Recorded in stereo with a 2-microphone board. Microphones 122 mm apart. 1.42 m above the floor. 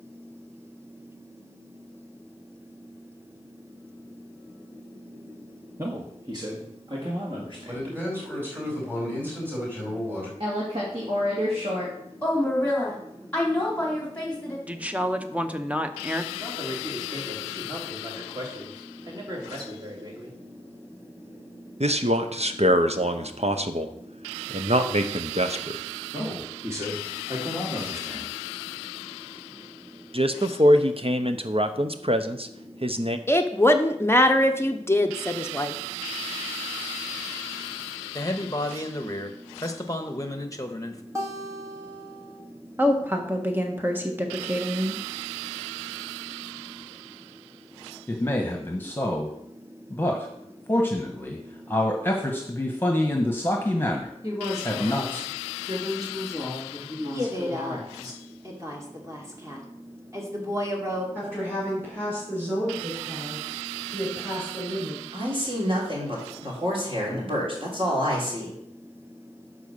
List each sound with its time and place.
5.8 s a man speaking: 20° right (ahead or behind), 0.8 m; by 7.9 s 45° right (ahead or behind), 3 m
7.7 s a man speaking: 20° right (ahead or behind), 5 m
10.4 s a woman speaking: 45° right (ahead or behind), 2.5 m
12.2 s a woman speaking: 10° left (ahead or behind), 3.5 m
14.7 s a woman speaking: 10° right (ahead or behind), 0.7 m
16.3 s a man speaking: 35° right (ahead or behind), 2.5 m
21.8 s a man speaking: 60° right (ahead or behind), 0.8 m
26.1 s a man speaking: 25° right (ahead or behind), 3 m
30.1 s a man speaking: 50° right (ahead or behind), 0.7 m
33.3 s a woman speaking: 20° left (ahead or behind), 0.8 m
38.1 s a man speaking: 30° left (ahead or behind), 1.2 m
41.1 s a guitar: 25° right (ahead or behind), 1.8 m
42.8 s a woman speaking: 15° right (ahead or behind), 1.4 m
48.1 s a man speaking: 15° left (ahead or behind), 1.1 m
54.2 s a woman speaking: 30° right (ahead or behind), 3.5 m
57.1 s a woman speaking: 25° right (ahead or behind), 2 m
61.1 s a woman speaking: 20° right (ahead or behind), 4 m
65.1 s a man speaking: 45° right (ahead or behind), 3.5 m